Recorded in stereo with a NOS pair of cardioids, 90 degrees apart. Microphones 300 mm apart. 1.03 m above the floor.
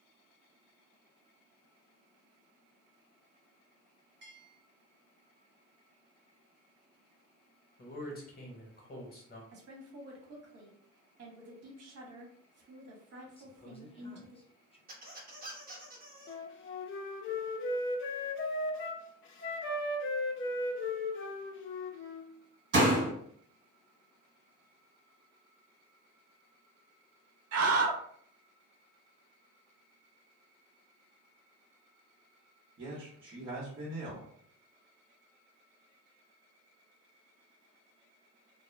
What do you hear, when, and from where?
4.2 s a bell: 35° right, 0.9 m
7.8 s a man speaking: 30° left, 1.0 m
9.5 s a woman speaking: 55° right, 1.1 m
13.4 s a man speaking: 20° left, 0.9 m
14.9 s a squeak: 30° right, 0.9 m
16.3 s a flute: 45° left, 0.5 m
22.7 s a door slam: 40° right, 1.4 m
27.5 s a scream: 55° right, 0.7 m
32.8 s a man speaking: 45° right, 1.0 m